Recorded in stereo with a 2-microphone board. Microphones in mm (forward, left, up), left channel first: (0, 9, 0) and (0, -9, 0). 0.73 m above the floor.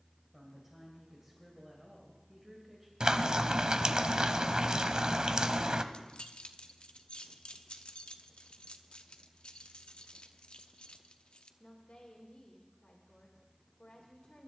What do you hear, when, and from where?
0.3 s a woman speaking: 10° right (ahead or behind), 3 m
3.0 s frying: 40° right (ahead or behind), 0.8 m
5.9 s keys jangling: 70° left (ahead or behind), 0.9 m
11.6 s a woman speaking: 70° left (ahead or behind), 3 m